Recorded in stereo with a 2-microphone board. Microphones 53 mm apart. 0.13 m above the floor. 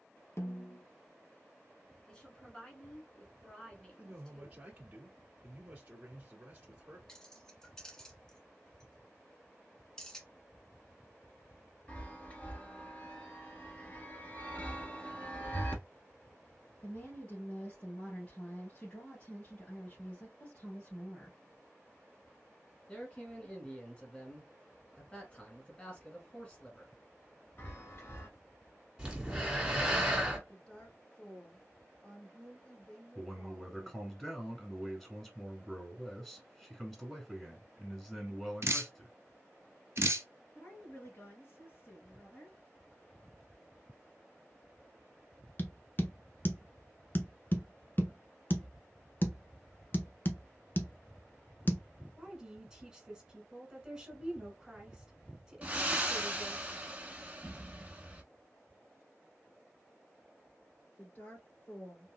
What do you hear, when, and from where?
0.4 s a snare drum: 60° left (ahead or behind), 0.9 m
2.1 s a woman speaking: 15° left (ahead or behind), 1.7 m
4.0 s a man speaking: 20° right (ahead or behind), 1.3 m
7.1 s keys jangling: 15° left (ahead or behind), 0.8 m
11.9 s a chime: 30° left (ahead or behind), 1.2 m
16.8 s a woman speaking: 30° left (ahead or behind), 2 m
22.9 s a man speaking: 20° left (ahead or behind), 1.3 m
27.6 s a chime: 50° left (ahead or behind), 1.4 m
29.0 s breathing: 15° right (ahead or behind), 1.4 m
30.5 s a woman speaking: 20° left (ahead or behind), 1.9 m
33.1 s a man speaking: centre (ahead or behind), 1.1 m
38.6 s dripping: 60° right (ahead or behind), 0.6 m
40.5 s a woman speaking: 45° left (ahead or behind), 2.5 m
45.6 s tapping: 40° left (ahead or behind), 0.8 m
52.2 s a woman speaking: 15° right (ahead or behind), 1.4 m
55.6 s breathing: 25° right (ahead or behind), 0.7 m
61.0 s a woman speaking: 40° left (ahead or behind), 2 m